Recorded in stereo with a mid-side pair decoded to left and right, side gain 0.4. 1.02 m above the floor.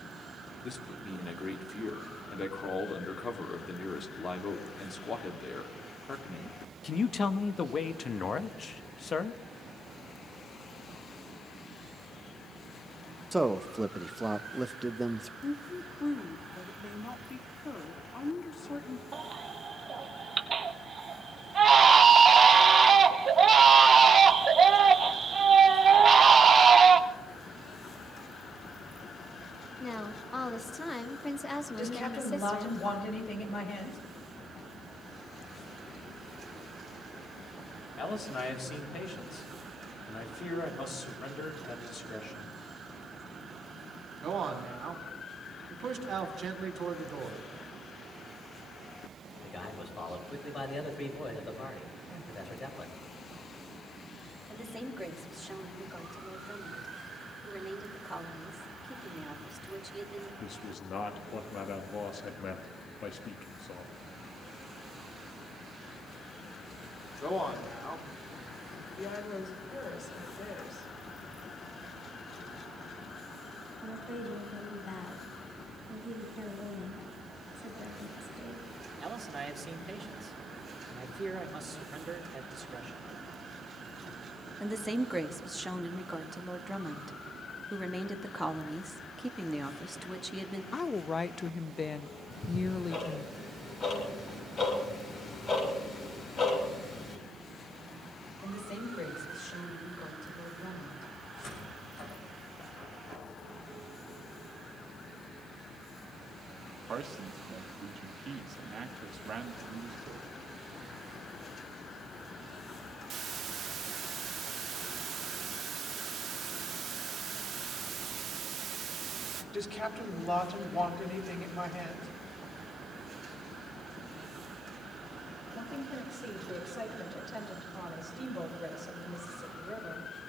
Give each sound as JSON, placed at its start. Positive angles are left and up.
{"t": 0.6, "sound": "a man speaking", "azimuth_deg": 40, "distance_m": 2.5}
{"t": 6.8, "sound": "a man speaking", "azimuth_deg": 45, "distance_m": 0.9}
{"t": 13.3, "sound": "a man speaking", "azimuth_deg": -15, "distance_m": 0.7}
{"t": 15.4, "sound": "a woman speaking", "azimuth_deg": 35, "distance_m": 2.0}
{"t": 19.1, "sound": "a baby crying", "azimuth_deg": -50, "distance_m": 1.2}
{"t": 29.8, "sound": "a woman speaking", "azimuth_deg": 25, "distance_m": 1.6}
{"t": 31.8, "sound": "a woman speaking", "azimuth_deg": 55, "distance_m": 5.5}
{"t": 38.0, "sound": "a man speaking", "azimuth_deg": 55, "distance_m": 3.5}
{"t": 44.2, "sound": "a man speaking", "azimuth_deg": -65, "distance_m": 3.0}
{"t": 49.4, "sound": "a man speaking", "azimuth_deg": 40, "distance_m": 5.5}
{"t": 54.5, "sound": "a woman speaking", "azimuth_deg": 10, "distance_m": 4.5}
{"t": 60.4, "sound": "a man speaking", "azimuth_deg": 60, "distance_m": 1.4}
{"t": 67.2, "sound": "a man speaking", "azimuth_deg": 35, "distance_m": 3.0}
{"t": 69.0, "sound": "a woman speaking", "azimuth_deg": 50, "distance_m": 3.5}
{"t": 73.8, "sound": "a woman speaking", "azimuth_deg": 40, "distance_m": 8.0}
{"t": 79.0, "sound": "a man speaking", "azimuth_deg": -35, "distance_m": 3.0}
{"t": 84.6, "sound": "a woman speaking", "azimuth_deg": -5, "distance_m": 1.9}
{"t": 90.7, "sound": "a woman speaking", "azimuth_deg": 35, "distance_m": 0.6}
{"t": 92.3, "sound": "ticking", "azimuth_deg": 45, "distance_m": 8.0}
{"t": 98.4, "sound": "a woman speaking", "azimuth_deg": 65, "distance_m": 5.0}
{"t": 101.3, "sound": "a cupboard door", "azimuth_deg": 65, "distance_m": 6.0}
{"t": 106.9, "sound": "a man speaking", "azimuth_deg": -50, "distance_m": 1.9}
{"t": 113.1, "sound": "a hiss", "azimuth_deg": -65, "distance_m": 1.0}
{"t": 119.5, "sound": "a woman speaking", "azimuth_deg": 25, "distance_m": 5.5}
{"t": 125.5, "sound": "a woman speaking", "azimuth_deg": 30, "distance_m": 5.5}